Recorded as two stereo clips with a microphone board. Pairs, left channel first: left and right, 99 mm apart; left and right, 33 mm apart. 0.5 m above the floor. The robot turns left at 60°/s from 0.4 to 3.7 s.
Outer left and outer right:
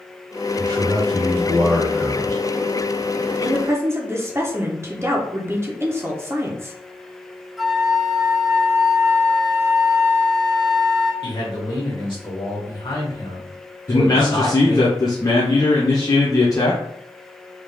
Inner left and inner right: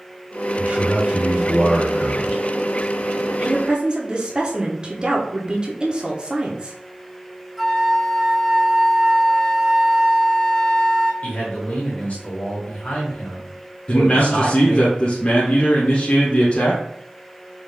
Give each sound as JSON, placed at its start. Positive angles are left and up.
{"t": 0.6, "sound": "a man speaking", "azimuth_deg": -105, "distance_m": 1.8}
{"t": 3.3, "sound": "a woman speaking", "side_deg": -25, "distance_m": 0.7}
{"t": 7.6, "sound": "a flute", "side_deg": 0, "distance_m": 0.8}
{"t": 11.2, "sound": "a man speaking", "side_deg": 55, "distance_m": 1.7}
{"t": 13.9, "sound": "a man speaking", "side_deg": 40, "distance_m": 0.9}